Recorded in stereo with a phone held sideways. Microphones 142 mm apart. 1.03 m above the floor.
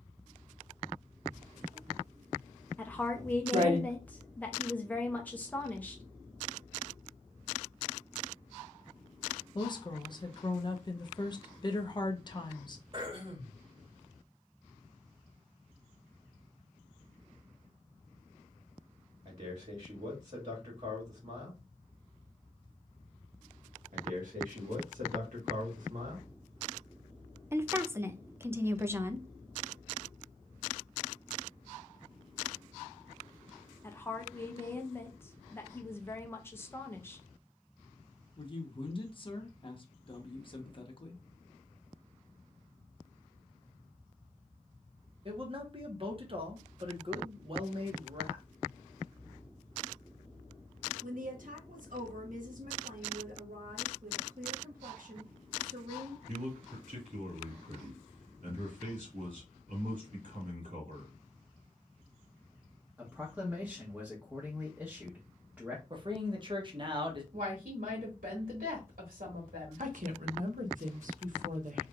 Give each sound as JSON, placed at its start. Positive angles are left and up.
{"t": 1.3, "sound": "writing", "side_deg": -55, "distance_m": 1.0}
{"t": 2.8, "sound": "a woman speaking", "side_deg": 10, "distance_m": 0.6}
{"t": 9.6, "sound": "a woman speaking", "side_deg": 30, "distance_m": 0.6}
{"t": 12.9, "sound": "throat clearing", "side_deg": -40, "distance_m": 2.5}
{"t": 19.2, "sound": "a man speaking", "side_deg": -50, "distance_m": 2.0}
{"t": 23.9, "sound": "a man speaking", "side_deg": -65, "distance_m": 1.2}
{"t": 27.5, "sound": "a woman speaking", "side_deg": -20, "distance_m": 0.5}
{"t": 33.8, "sound": "a woman speaking", "side_deg": 15, "distance_m": 0.7}
{"t": 38.4, "sound": "a man speaking", "side_deg": 40, "distance_m": 0.9}
{"t": 45.2, "sound": "a man speaking", "side_deg": -40, "distance_m": 0.9}
{"t": 51.0, "sound": "a woman speaking", "side_deg": -70, "distance_m": 1.3}
{"t": 56.3, "sound": "a man speaking", "side_deg": -65, "distance_m": 2.0}
{"t": 63.0, "sound": "a man speaking", "side_deg": -10, "distance_m": 0.9}
{"t": 65.9, "sound": "a man speaking", "side_deg": -35, "distance_m": 1.0}
{"t": 67.3, "sound": "a woman speaking", "side_deg": -85, "distance_m": 1.8}
{"t": 69.8, "sound": "a woman speaking", "side_deg": -65, "distance_m": 0.8}